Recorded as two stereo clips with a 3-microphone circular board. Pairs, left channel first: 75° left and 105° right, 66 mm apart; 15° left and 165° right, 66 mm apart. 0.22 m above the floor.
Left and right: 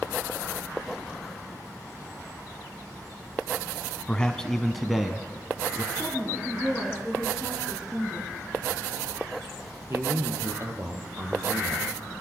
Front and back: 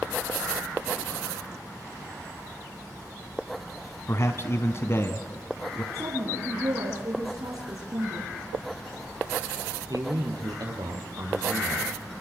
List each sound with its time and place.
4.1 s a man speaking: straight ahead, 1.6 m; by 5.8 s 30° right, 2 m
5.9 s a woman speaking: 165° left, 6.5 m
9.9 s a man speaking: 155° right, 4.5 m